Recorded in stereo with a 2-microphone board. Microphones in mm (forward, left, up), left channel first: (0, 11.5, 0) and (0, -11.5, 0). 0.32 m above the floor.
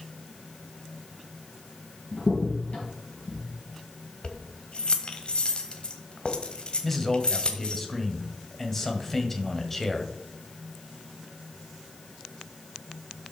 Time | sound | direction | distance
2.1 | a crack | 50° left (ahead or behind) | 5 m
4.2 | keys jangling | 50° left (ahead or behind) | 1.2 m
6.8 | a man speaking | 15° left (ahead or behind) | 1.7 m